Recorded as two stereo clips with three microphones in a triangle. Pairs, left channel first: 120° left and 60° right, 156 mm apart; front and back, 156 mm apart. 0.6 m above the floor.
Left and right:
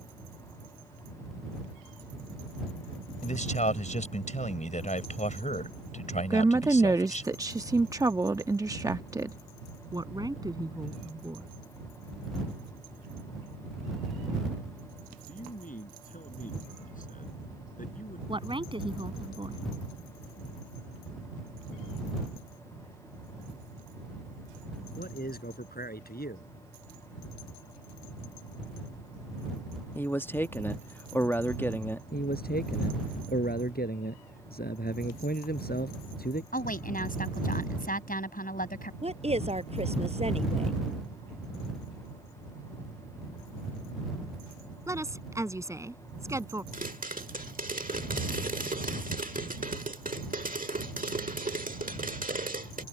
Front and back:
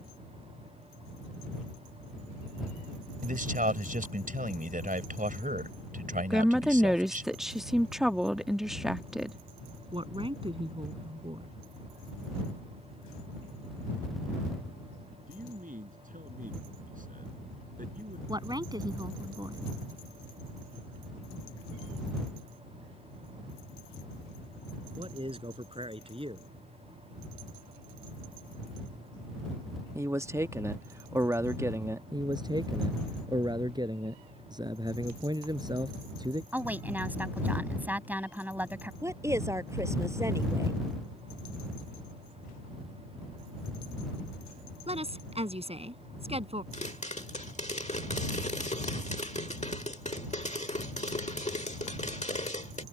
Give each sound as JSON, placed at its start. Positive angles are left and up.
{"t": 3.2, "sound": "a man speaking", "azimuth_deg": 155}
{"t": 6.3, "sound": "a woman speaking", "azimuth_deg": -95}
{"t": 9.9, "sound": "a woman speaking", "azimuth_deg": -125}
{"t": 15.3, "sound": "a man speaking", "azimuth_deg": 150}
{"t": 18.3, "sound": "a woman speaking", "azimuth_deg": -115}
{"t": 25.0, "sound": "a man speaking", "azimuth_deg": 125}
{"t": 29.9, "sound": "a man speaking", "azimuth_deg": 165}
{"t": 32.1, "sound": "a man speaking", "azimuth_deg": 115}
{"t": 36.5, "sound": "a woman speaking", "azimuth_deg": 100}
{"t": 39.0, "sound": "a woman speaking", "azimuth_deg": -110}
{"t": 44.9, "sound": "a woman speaking", "azimuth_deg": -130}
{"t": 46.7, "sound": "a pop", "azimuth_deg": -40}